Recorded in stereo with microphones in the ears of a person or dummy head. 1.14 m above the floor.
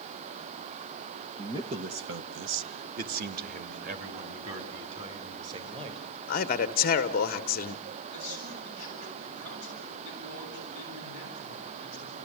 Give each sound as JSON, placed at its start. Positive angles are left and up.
{"t": 1.4, "sound": "a man speaking", "side_deg": -10, "distance_m": 1.3}
{"t": 6.3, "sound": "a man speaking", "side_deg": 45, "distance_m": 1.2}
{"t": 8.1, "sound": "a man speaking", "side_deg": -55, "distance_m": 7.5}